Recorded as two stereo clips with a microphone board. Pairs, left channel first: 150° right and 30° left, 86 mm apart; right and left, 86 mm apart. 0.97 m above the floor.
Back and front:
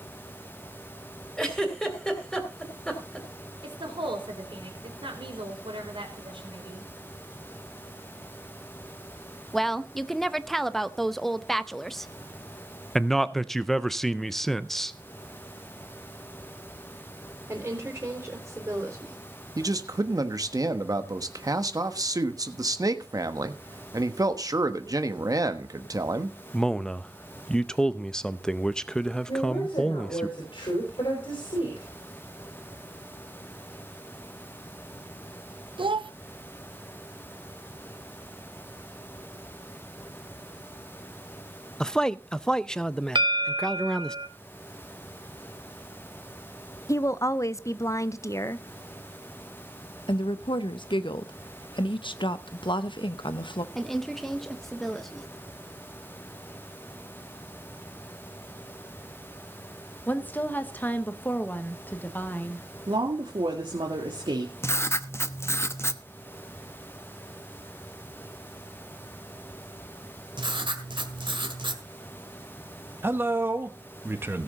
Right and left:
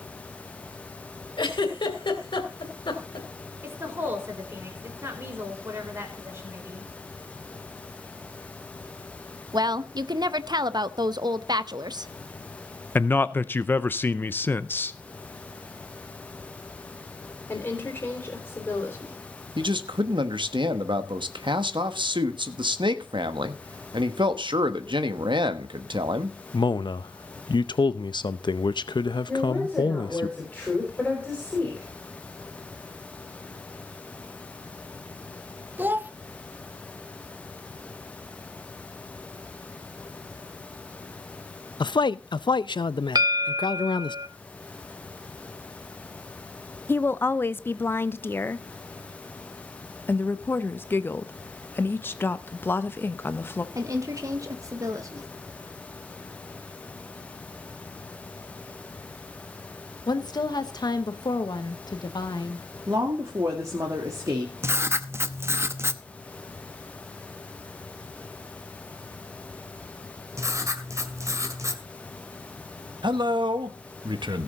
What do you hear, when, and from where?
1.4 s a giggle: 70° right, 3 m
3.6 s a woman speaking: 30° left, 4.5 m
9.5 s a woman speaking: 120° left, 0.7 m
12.9 s a man speaking: 70° right, 0.6 m
17.5 s a woman speaking: 30° right, 3.5 m
19.6 s a man speaking: 70° left, 1.2 m
26.5 s a man speaking: 70° right, 0.7 m
29.3 s a woman speaking: 170° right, 4.5 m
35.8 s a child speaking: 20° left, 0.6 m
41.8 s a man speaking: 70° right, 0.5 m
43.1 s a bell: 50° left, 0.7 m
46.9 s a woman speaking: 140° right, 0.5 m
50.1 s a woman speaking: 155° right, 0.7 m
53.8 s a woman speaking: 125° left, 1.2 m
60.1 s a woman speaking: 90° right, 1.2 m
62.9 s a woman speaking: 40° left, 1.9 m
64.6 s writing: 150° left, 0.7 m
70.4 s writing: 35° left, 1.7 m
73.0 s a man speaking: 90° left, 1.3 m